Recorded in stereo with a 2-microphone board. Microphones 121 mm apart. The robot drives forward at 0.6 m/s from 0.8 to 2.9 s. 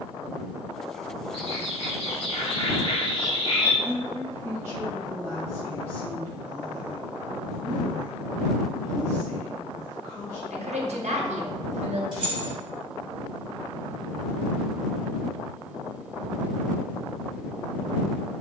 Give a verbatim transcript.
Another feature of the landscape seemed alive, moving, pulsating with I conscious couldn't do that even. I mean,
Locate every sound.
1.3 s a bird: 60° left (ahead or behind), 0.9 m; by 3.7 s 45° left (ahead or behind), 1.1 m
3.8 s a woman speaking: 25° right (ahead or behind), 0.9 m
10.5 s a woman speaking: 70° right (ahead or behind), 0.7 m
12.1 s keys jangling: 45° right (ahead or behind), 1.3 m